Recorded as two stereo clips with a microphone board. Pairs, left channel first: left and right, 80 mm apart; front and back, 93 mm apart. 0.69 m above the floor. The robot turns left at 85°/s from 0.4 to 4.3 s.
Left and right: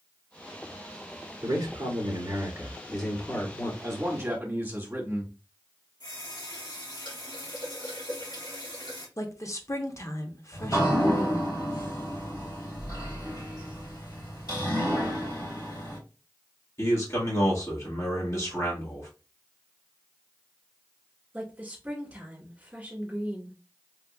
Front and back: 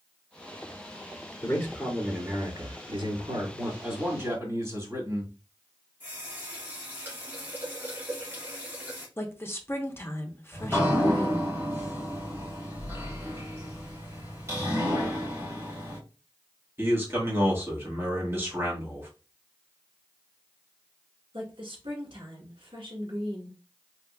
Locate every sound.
1.4 s a man speaking: 45° right, 2 m; by 3.7 s 120° left, 2 m
3.8 s a man speaking: 105° right, 1.4 m; by 5.3 s 145° right, 1.4 m
6.0 s a running tap: 115° left, 1.9 m
9.2 s a woman speaking: 55° left, 0.7 m
10.5 s dripping: 120° left, 2.5 m
16.8 s a man speaking: 125° left, 1.4 m
21.3 s a woman speaking: 165° right, 1.9 m